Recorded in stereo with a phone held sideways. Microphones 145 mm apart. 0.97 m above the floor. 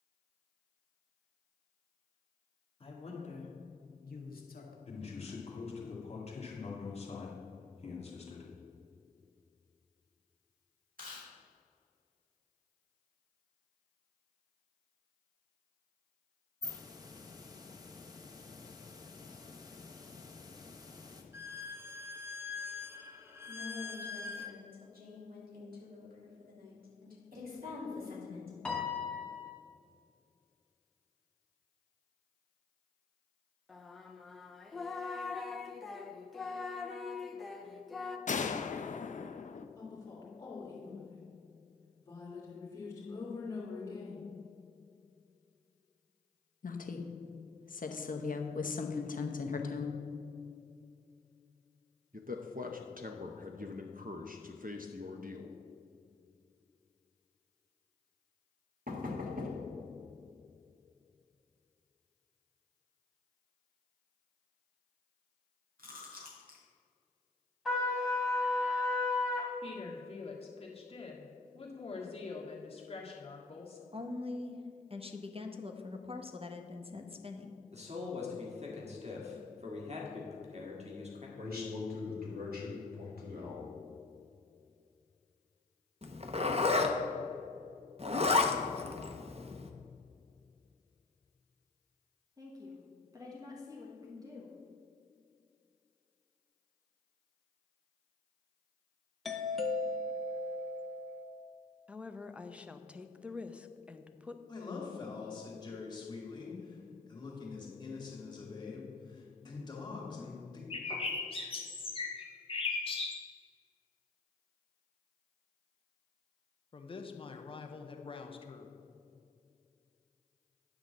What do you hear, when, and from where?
2.8 s a man speaking: 40° left (ahead or behind), 1.8 m; by 4.8 s 70° left (ahead or behind), 1.8 m
4.9 s a man speaking: 45° left (ahead or behind), 2 m
11.0 s chewing: 70° right (ahead or behind), 3 m
16.6 s a hiss: 25° right (ahead or behind), 1.0 m
21.3 s a violin: 15° right (ahead or behind), 0.8 m
23.5 s a woman speaking: 75° right (ahead or behind), 3 m
27.3 s a woman speaking: 75° right (ahead or behind), 3.5 m
28.6 s a piano: 5° left (ahead or behind), 1.3 m
33.7 s singing: centre (ahead or behind), 0.6 m
38.3 s a gunshot: 55° left (ahead or behind), 0.6 m
39.8 s a woman speaking: 30° left (ahead or behind), 2.5 m
46.6 s a woman speaking: 60° left (ahead or behind), 0.9 m
52.1 s a man speaking: 65° right (ahead or behind), 0.5 m
58.9 s knocking: 65° right (ahead or behind), 1.4 m
65.8 s chewing: 70° right (ahead or behind), 2 m
67.7 s a trumpet: centre (ahead or behind), 2.5 m
69.6 s a woman speaking: 40° left (ahead or behind), 1.7 m
73.9 s a woman speaking: 40° right (ahead or behind), 0.7 m
77.7 s a man speaking: 45° right (ahead or behind), 1.5 m
81.4 s a man speaking: 80° right, 3 m
86.0 s a zipper: 40° right (ahead or behind), 0.7 m
92.4 s a woman speaking: 25° right (ahead or behind), 1.2 m
99.2 s a doorbell: centre (ahead or behind), 0.7 m
101.9 s a woman speaking: 5° right (ahead or behind), 0.5 m
104.5 s a man speaking: 30° left (ahead or behind), 2.5 m
110.7 s a bird: 40° left (ahead or behind), 1.1 m
116.7 s a man speaking: 35° left (ahead or behind), 0.7 m